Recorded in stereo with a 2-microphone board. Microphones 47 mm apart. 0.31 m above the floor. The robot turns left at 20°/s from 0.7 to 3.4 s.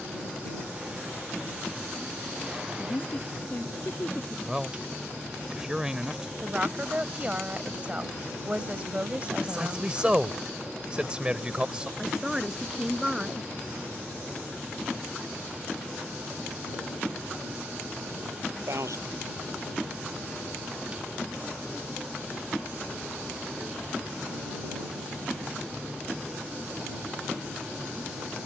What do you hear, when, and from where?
2.8 s a woman speaking: 40° left (ahead or behind); by 4.3 s 50° left (ahead or behind)
4.5 s a man speaking: 10° right (ahead or behind)
6.4 s a woman speaking: 25° right (ahead or behind)
9.4 s a man speaking: 20° right (ahead or behind)
12.0 s a woman speaking: 10° right (ahead or behind)
18.7 s a man speaking: 80° right